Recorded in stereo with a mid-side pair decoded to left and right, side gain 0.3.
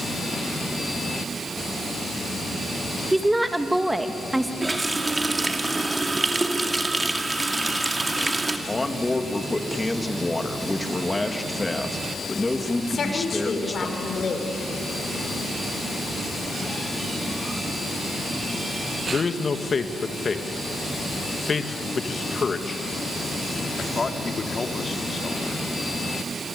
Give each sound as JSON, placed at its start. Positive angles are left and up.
{"t": 3.1, "sound": "a woman speaking", "azimuth_deg": -15, "distance_m": 2.5}
{"t": 4.6, "sound": "a running tap", "azimuth_deg": -30, "distance_m": 2.5}
{"t": 8.7, "sound": "a man speaking", "azimuth_deg": 25, "distance_m": 3.0}
{"t": 12.9, "sound": "a woman speaking", "azimuth_deg": 65, "distance_m": 6.5}
{"t": 19.1, "sound": "a man speaking", "azimuth_deg": 50, "distance_m": 2.5}
{"t": 23.8, "sound": "a man speaking", "azimuth_deg": 45, "distance_m": 3.5}